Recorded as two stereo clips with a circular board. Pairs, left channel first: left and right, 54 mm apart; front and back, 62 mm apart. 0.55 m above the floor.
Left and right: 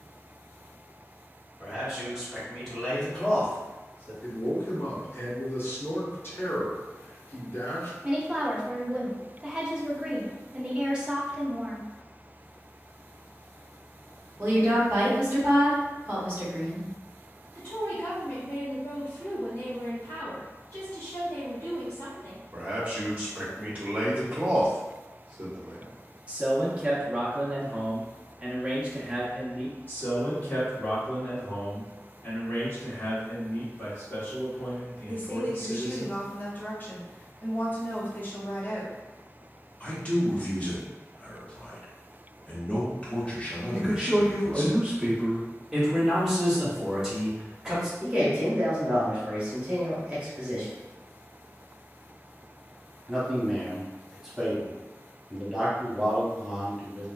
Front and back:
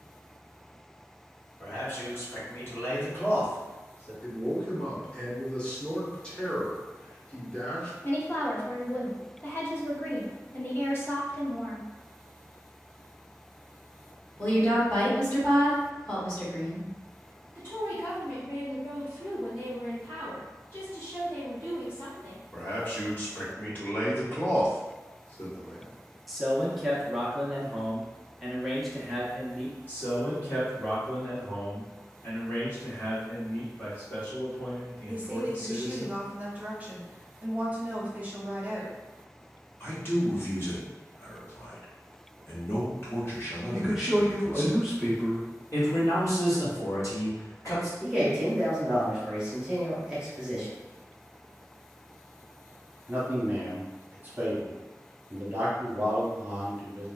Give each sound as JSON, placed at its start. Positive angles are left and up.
{"t": 1.6, "sound": "a man speaking", "azimuth_deg": -30, "distance_m": 1.4}
{"t": 4.2, "sound": "a man speaking", "azimuth_deg": 70, "distance_m": 1.0}
{"t": 8.0, "sound": "a woman speaking", "azimuth_deg": -25, "distance_m": 0.8}
{"t": 14.4, "sound": "a woman speaking", "azimuth_deg": -40, "distance_m": 1.4}
{"t": 17.5, "sound": "a woman speaking", "azimuth_deg": 45, "distance_m": 1.4}
{"t": 22.5, "sound": "a man speaking", "azimuth_deg": -40, "distance_m": 1.3}
{"t": 26.3, "sound": "a man speaking", "azimuth_deg": -90, "distance_m": 0.7}
{"t": 29.9, "sound": "a man speaking", "azimuth_deg": 50, "distance_m": 1.8}
{"t": 35.1, "sound": "a woman speaking", "azimuth_deg": 125, "distance_m": 0.8}
{"t": 39.8, "sound": "a man speaking", "azimuth_deg": 30, "distance_m": 1.0}
{"t": 43.7, "sound": "a man speaking", "azimuth_deg": -110, "distance_m": 0.9}
{"t": 45.7, "sound": "a man speaking", "azimuth_deg": -10, "distance_m": 1.2}
{"t": 48.0, "sound": "a man speaking", "azimuth_deg": -125, "distance_m": 1.3}
{"t": 53.1, "sound": "a man speaking", "azimuth_deg": -175, "distance_m": 1.1}